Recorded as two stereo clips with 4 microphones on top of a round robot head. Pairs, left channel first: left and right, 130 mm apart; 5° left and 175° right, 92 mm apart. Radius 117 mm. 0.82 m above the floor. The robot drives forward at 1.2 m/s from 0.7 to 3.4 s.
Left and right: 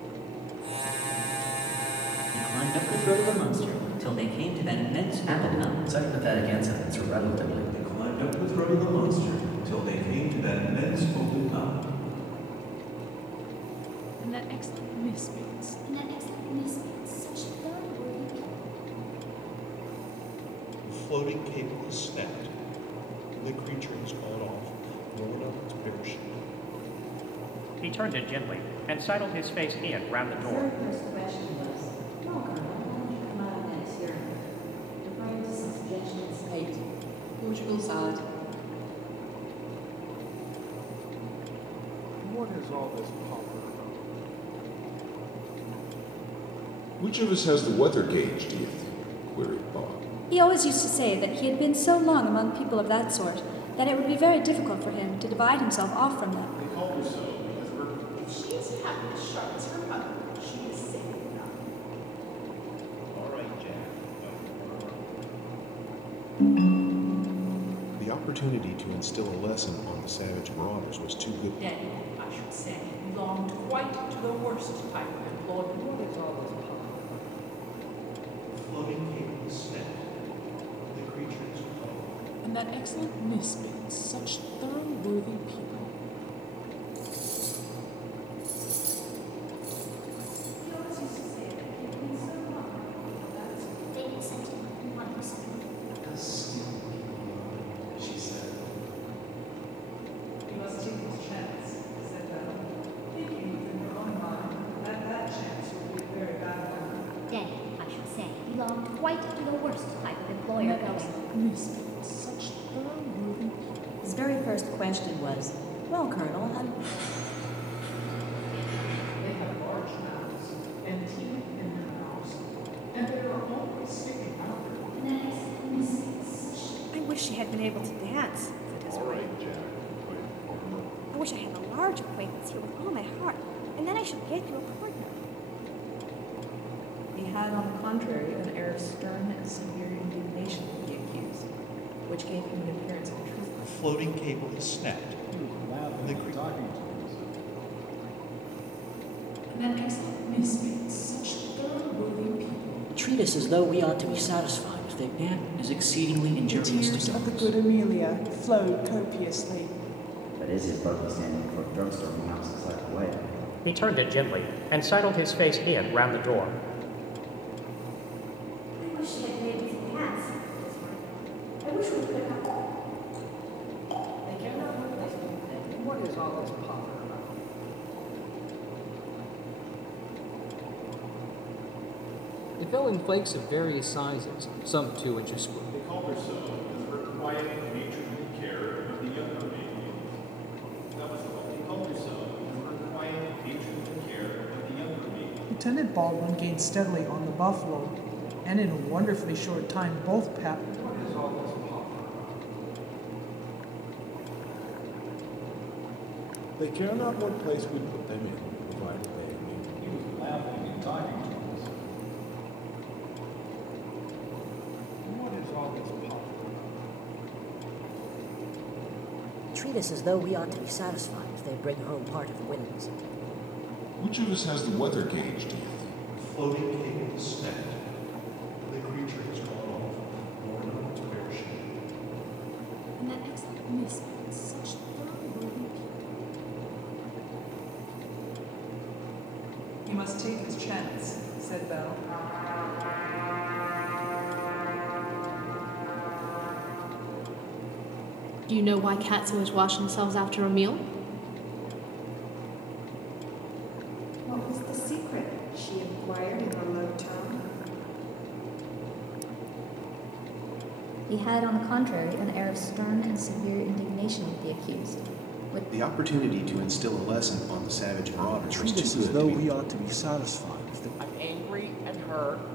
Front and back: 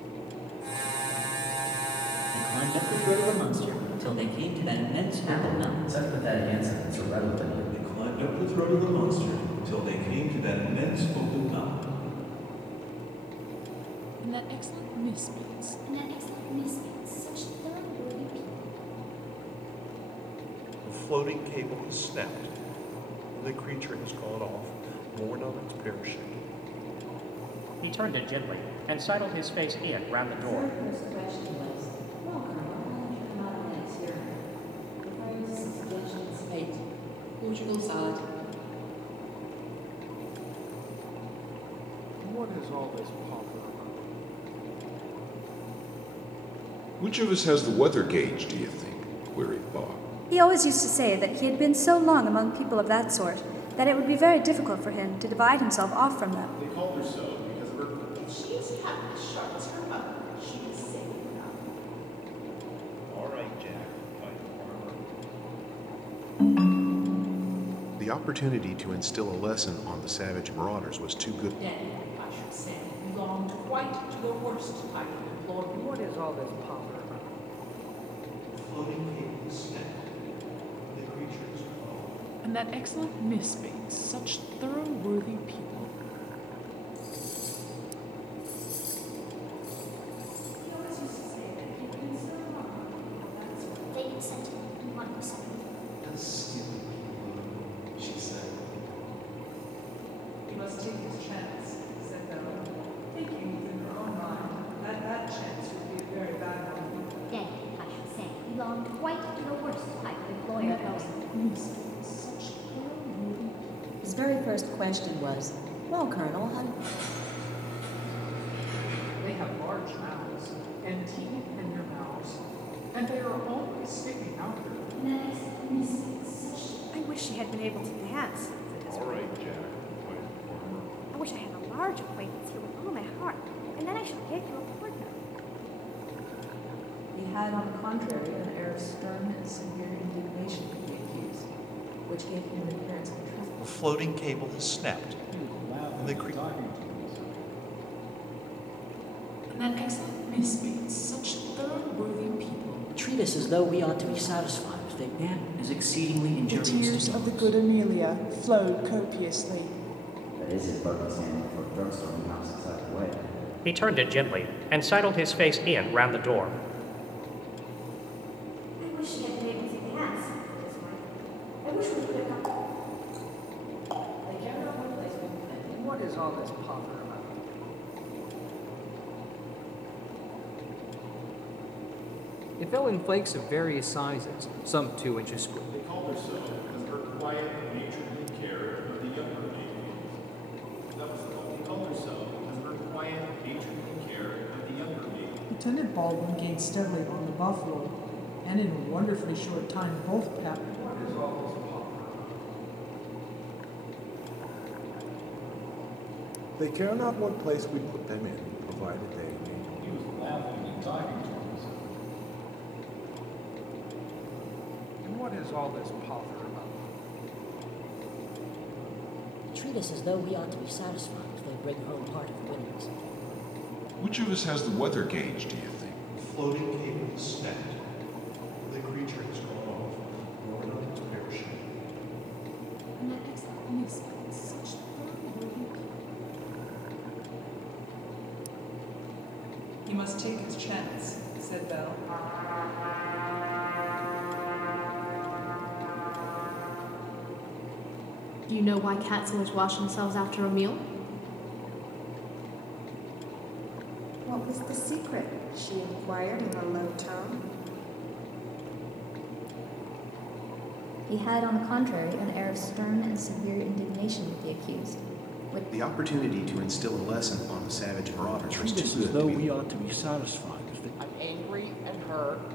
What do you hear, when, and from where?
2.3 s a man speaking: 175° right, 1.6 m
5.3 s a man speaking: 105° right, 3.5 m
7.7 s a man speaking: 150° right, 5.5 m
14.2 s a woman speaking: 170° left, 0.8 m
15.9 s a woman speaking: 145° right, 1.9 m
20.9 s a man speaking: 115° left, 1.2 m
27.8 s a man speaking: 165° left, 1.1 m
30.4 s a woman speaking: 105° right, 2 m
36.5 s a woman speaking: 150° right, 1.8 m
42.2 s a man speaking: 145° right, 1.0 m
47.0 s a man speaking: 105° left, 0.9 m
50.3 s a woman speaking: 130° left, 0.9 m
56.6 s a man speaking: 150° right, 4.5 m
58.2 s a woman speaking: 135° right, 4 m
63.1 s a man speaking: 115° left, 4 m
66.4 s a ringtone: 90° left, 0.9 m
68.0 s a man speaking: 105° left, 0.7 m
71.6 s a woman speaking: 130° right, 2.5 m
75.7 s a man speaking: 115° left, 1.2 m
78.5 s a man speaking: 100° right, 6.5 m
82.4 s a woman speaking: 115° left, 0.6 m
87.0 s cutlery clinking: 50° right, 2 m
90.6 s a woman speaking: 175° right, 4.5 m
93.9 s a woman speaking: 170° left, 4 m
96.0 s a man speaking: 155° right, 5.5 m
100.5 s a woman speaking: 155° left, 4 m
107.3 s a woman speaking: 75° right, 1.0 m
110.6 s a woman speaking: 40° right, 1.0 m
114.0 s a woman speaking: 155° left, 1.3 m
116.8 s a squeak: straight behind, 6 m
119.2 s a woman speaking: 130° left, 1.6 m
125.0 s a woman speaking: 75° right, 7 m
126.9 s a woman speaking: 80° right, 0.9 m
128.8 s a man speaking: 70° right, 1.1 m
131.1 s a woman speaking: 65° right, 0.6 m
137.2 s a woman speaking: 120° right, 1.5 m
143.6 s a man speaking: 90° left, 0.9 m
145.3 s a man speaking: 140° right, 1.1 m
149.5 s a woman speaking: 120° left, 3.5 m
152.9 s a man speaking: 80° right, 1.3 m
155.2 s a man speaking: 115° right, 1.4 m
156.5 s a woman speaking: 150° left, 1.1 m
160.4 s a man speaking: 110° right, 1.7 m
163.7 s a man speaking: 100° left, 1.0 m
168.8 s a woman speaking: 165° right, 3.5 m
172.4 s a running tap: 135° left, 2.5 m
174.3 s a man speaking: 105° right, 5.5 m
175.7 s a man speaking: 145° left, 1.8 m
182.6 s a man speaking: 60° left, 0.5 m
185.7 s a man speaking: 165° right, 7 m
191.5 s a man speaking: 165° left, 5.5 m
195.5 s a woman speaking: 30° right, 1.1 m
200.7 s a man speaking: 105° right, 5.5 m
206.6 s a man speaking: 140° left, 1.1 m
209.8 s a man speaking: 140° right, 3.5 m
215.0 s a man speaking: 100° left, 1.1 m
219.5 s a man speaking: 25° right, 0.7 m
224.0 s a man speaking: 80° left, 1.1 m
226.1 s a man speaking: 170° right, 5 m
233.0 s a woman speaking: 45° right, 1.7 m
239.9 s a woman speaking: 160° right, 1.9 m
242.1 s a trumpet: 175° left, 5 m
248.5 s a woman speaking: 55° right, 0.9 m
254.3 s a woman speaking: 145° left, 2.0 m
261.1 s a woman speaking: 140° right, 1.1 m
265.7 s a man speaking: 85° right, 1.2 m
268.4 s a man speaking: 125° right, 0.6 m
271.0 s a woman speaking: 150° right, 0.8 m